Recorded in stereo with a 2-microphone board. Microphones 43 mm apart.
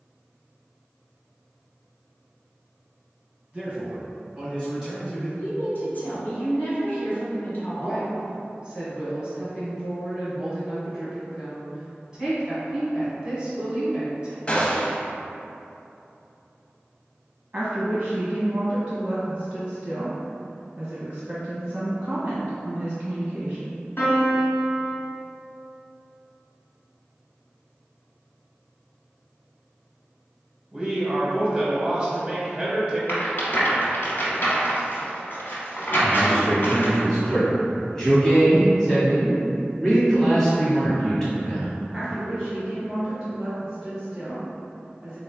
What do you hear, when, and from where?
3.5 s a man speaking: 35° right (ahead or behind), 1.9 m; by 5.3 s 5° left (ahead or behind), 1.7 m
5.4 s a woman speaking: 40° left (ahead or behind), 1.5 m
7.7 s a woman speaking: 20° right (ahead or behind), 1.4 m
14.5 s a gunshot: 30° left (ahead or behind), 0.6 m
17.5 s a woman speaking: 35° right (ahead or behind), 1.8 m
24.0 s a piano: 50° left (ahead or behind), 1.4 m
30.7 s a man speaking: 20° right (ahead or behind), 1.0 m
33.1 s a rattle: 55° left (ahead or behind), 1.0 m
36.0 s a man speaking: 10° left (ahead or behind), 1.7 m
41.9 s a woman speaking: 10° right (ahead or behind), 1.2 m